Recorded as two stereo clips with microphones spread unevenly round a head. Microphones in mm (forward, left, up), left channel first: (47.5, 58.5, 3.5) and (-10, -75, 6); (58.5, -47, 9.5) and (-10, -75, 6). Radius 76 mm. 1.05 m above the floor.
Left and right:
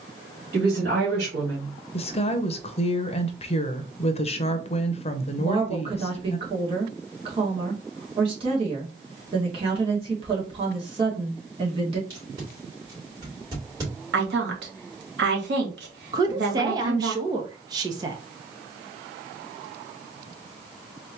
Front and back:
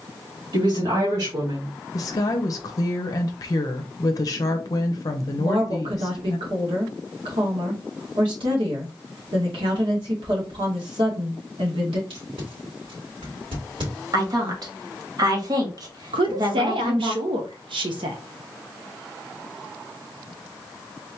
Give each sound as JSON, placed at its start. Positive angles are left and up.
{"t": 0.5, "sound": "a woman speaking", "azimuth_deg": -145, "distance_m": 2.5}
{"t": 1.9, "sound": "a woman speaking", "azimuth_deg": 40, "distance_m": 0.7}
{"t": 5.4, "sound": "a woman speaking", "azimuth_deg": -175, "distance_m": 2.0}
{"t": 12.1, "sound": "tape being pulled", "azimuth_deg": 180, "distance_m": 2.5}
{"t": 14.1, "sound": "a woman speaking", "azimuth_deg": -130, "distance_m": 1.8}
{"t": 16.1, "sound": "a woman speaking", "azimuth_deg": 180, "distance_m": 0.8}